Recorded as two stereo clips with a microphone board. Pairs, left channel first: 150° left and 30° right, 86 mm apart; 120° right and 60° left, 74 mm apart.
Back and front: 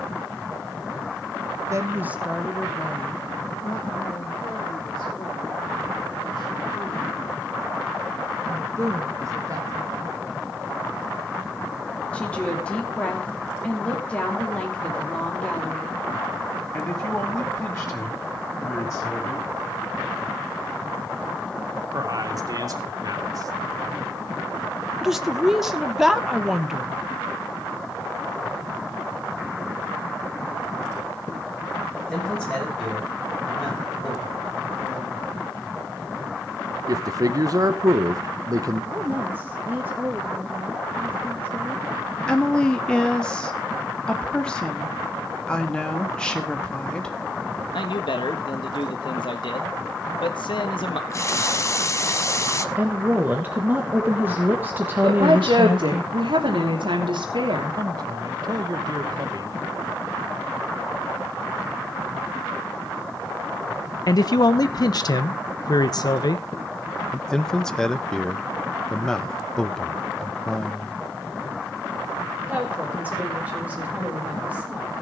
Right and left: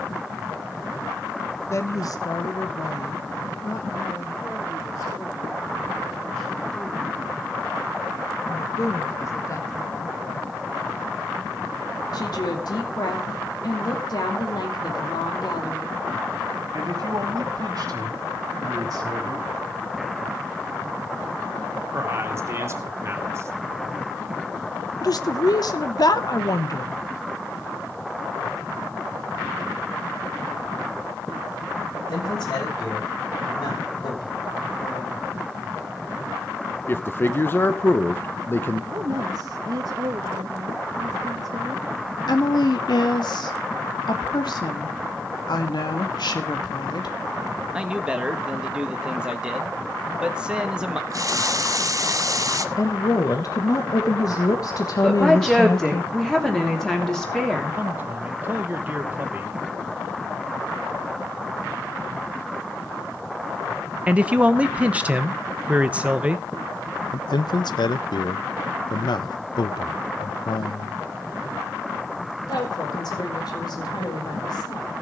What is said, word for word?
Then he started again, not knowing where he was going or what he should do. And boom was a death roll. She drew a deep breath and looked down the length of the long gallery. And if you only pinched him, you would save him. Her eyes danced with malice. What is the reason of that, I wonder? If the figures are approved, they can... Oh, nice. And it's old, Emily is a person. I know, she replied. I knew better than to do the things I did, but sin is a mu- And Roland could not open his lips to tell but me... But by Jove, Dick, we haven't any time to spare. Come, Tommy, tell your dear puppy. And if you only pinched him, queried Sylvie. An infant's head appeared, the mouth open and crying. Doubtful, considering the choice entirely by himself.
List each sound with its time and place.
1.7 s a woman speaking: 75° right, 0.9 m; by 7.1 s 175° right, 4 m
8.5 s a woman speaking: 80° right, 1.5 m
12.1 s a woman speaking: 135° right, 3 m
16.7 s a man speaking: 95° left, 2.5 m
21.9 s a man speaking: 10° left, 2 m
25.0 s a woman speaking: 115° right, 1.0 m
31.9 s a man speaking: 130° right, 7 m
36.9 s a man speaking: 65° right, 0.9 m
38.9 s a woman speaking: 40° left, 1.1 m
42.3 s a woman speaking: 130° right, 1.5 m
47.7 s a man speaking: 135° left, 1.4 m
51.1 s a running tap: 95° left, 0.7 m
52.8 s a woman speaking: 95° right, 1.3 m
55.0 s a woman speaking: 35° right, 3 m
57.7 s a man speaking: straight ahead, 1.1 m
64.1 s a man speaking: 130° left, 0.9 m
67.1 s a man speaking: 130° right, 0.6 m
72.5 s a woman speaking: 105° right, 4 m